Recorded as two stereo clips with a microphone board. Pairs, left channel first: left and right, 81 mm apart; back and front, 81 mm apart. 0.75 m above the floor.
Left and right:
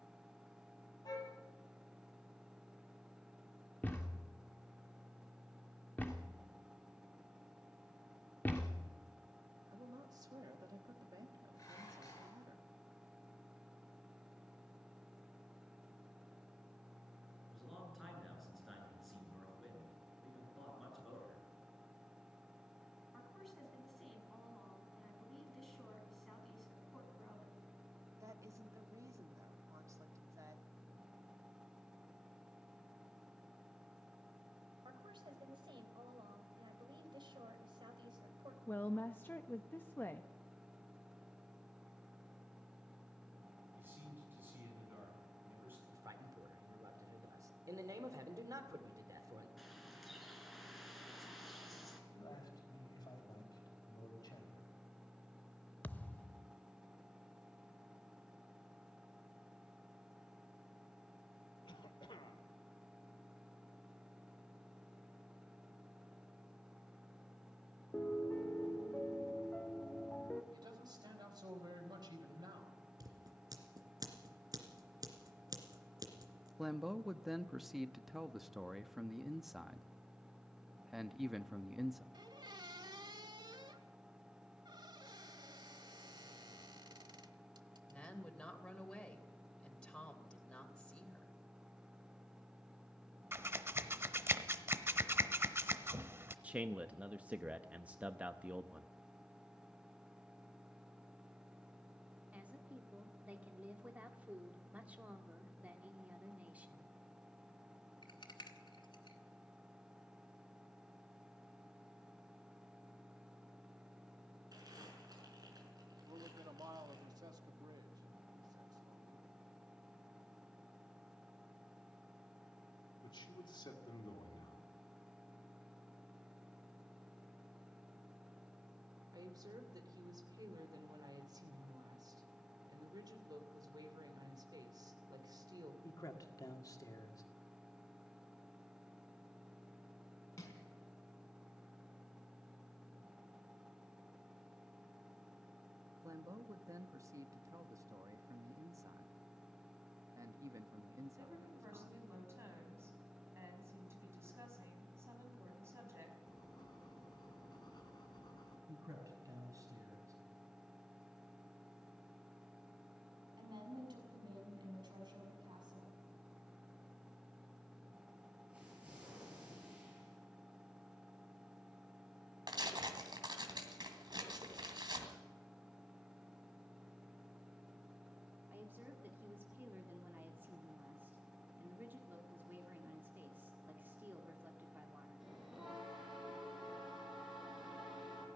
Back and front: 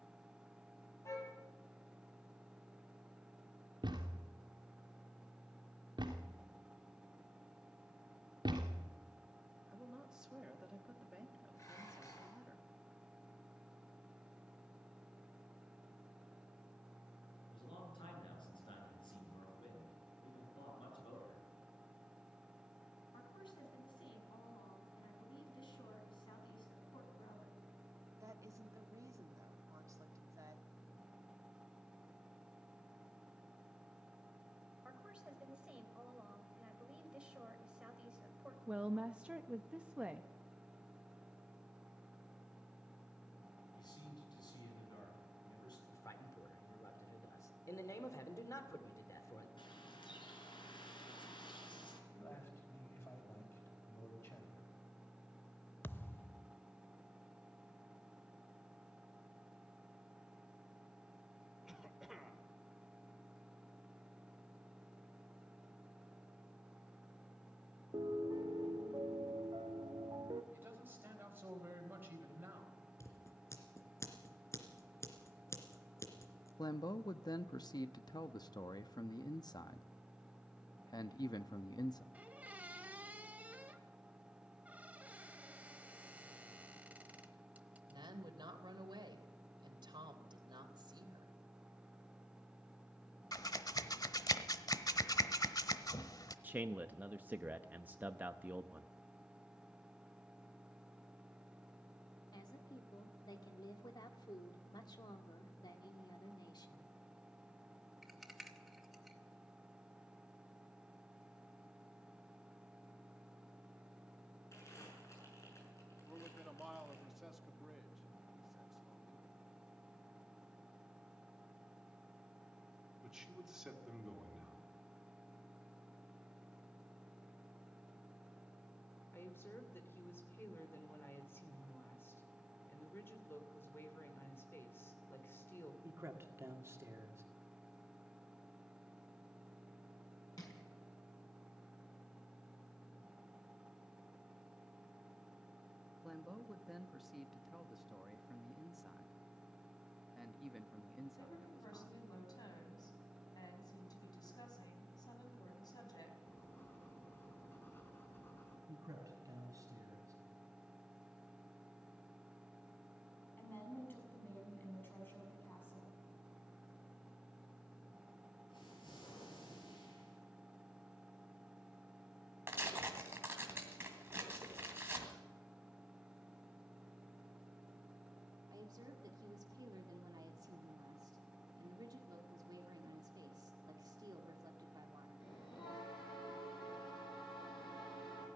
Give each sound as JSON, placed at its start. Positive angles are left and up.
{"t": 1.1, "sound": "a car horn", "azimuth_deg": 130, "distance_m": 8.0}
{"t": 3.8, "sound": "a thud", "azimuth_deg": 15, "distance_m": 3.0}
{"t": 9.7, "sound": "a woman speaking", "azimuth_deg": -80, "distance_m": 1.7}
{"t": 11.6, "sound": "dishes clattering", "azimuth_deg": 135, "distance_m": 9.0}
{"t": 17.5, "sound": "a man speaking", "azimuth_deg": 180, "distance_m": 8.5}
{"t": 23.1, "sound": "a woman speaking", "azimuth_deg": 175, "distance_m": 5.5}
{"t": 28.2, "sound": "a woman speaking", "azimuth_deg": -45, "distance_m": 1.3}
{"t": 34.9, "sound": "a woman speaking", "azimuth_deg": -75, "distance_m": 3.0}
{"t": 38.7, "sound": "a woman speaking", "azimuth_deg": 60, "distance_m": 0.7}
{"t": 43.8, "sound": "a man speaking", "azimuth_deg": -155, "distance_m": 7.5}
{"t": 45.9, "sound": "a man speaking", "azimuth_deg": -135, "distance_m": 1.8}
{"t": 49.6, "sound": "a bird", "azimuth_deg": 180, "distance_m": 4.0}
{"t": 52.1, "sound": "a man speaking", "azimuth_deg": 125, "distance_m": 5.0}
{"t": 55.8, "sound": "a thud", "azimuth_deg": 140, "distance_m": 0.5}
{"t": 61.6, "sound": "a cough", "azimuth_deg": 85, "distance_m": 2.0}
{"t": 67.9, "sound": "a piano", "azimuth_deg": 15, "distance_m": 0.9}
{"t": 70.5, "sound": "a man speaking", "azimuth_deg": -65, "distance_m": 4.0}
{"t": 73.0, "sound": "scissors", "azimuth_deg": -130, "distance_m": 2.5}
{"t": 76.6, "sound": "a man speaking", "azimuth_deg": -175, "distance_m": 0.7}
{"t": 82.1, "sound": "a squeak", "azimuth_deg": -70, "distance_m": 1.1}
{"t": 87.9, "sound": "a woman speaking", "azimuth_deg": 10, "distance_m": 2.5}
{"t": 93.3, "sound": "scissors", "azimuth_deg": -150, "distance_m": 0.9}
{"t": 96.4, "sound": "a man speaking", "azimuth_deg": -40, "distance_m": 0.6}
{"t": 102.3, "sound": "a woman speaking", "azimuth_deg": -160, "distance_m": 1.8}
{"t": 108.0, "sound": "a rattle", "azimuth_deg": 90, "distance_m": 2.5}
{"t": 114.5, "sound": "crumpling", "azimuth_deg": -130, "distance_m": 6.5}
{"t": 116.0, "sound": "a man speaking", "azimuth_deg": -85, "distance_m": 1.6}
{"t": 123.0, "sound": "a man speaking", "azimuth_deg": 85, "distance_m": 2.5}
{"t": 129.1, "sound": "a woman speaking", "azimuth_deg": -120, "distance_m": 2.5}
{"t": 135.8, "sound": "a man speaking", "azimuth_deg": 50, "distance_m": 1.9}
{"t": 140.4, "sound": "crushing", "azimuth_deg": 140, "distance_m": 5.0}
{"t": 146.0, "sound": "a man speaking", "azimuth_deg": -85, "distance_m": 0.9}
{"t": 151.2, "sound": "a woman speaking", "azimuth_deg": -150, "distance_m": 4.5}
{"t": 156.3, "sound": "writing", "azimuth_deg": 120, "distance_m": 5.0}
{"t": 158.7, "sound": "a man speaking", "azimuth_deg": -45, "distance_m": 4.5}
{"t": 163.4, "sound": "a woman speaking", "azimuth_deg": -115, "distance_m": 6.5}
{"t": 168.5, "sound": "an explosion", "azimuth_deg": -165, "distance_m": 8.0}
{"t": 172.5, "sound": "tearing paper", "azimuth_deg": -60, "distance_m": 2.5}
{"t": 178.5, "sound": "a woman speaking", "azimuth_deg": -25, "distance_m": 1.8}
{"t": 185.2, "sound": "a bell", "azimuth_deg": -175, "distance_m": 5.5}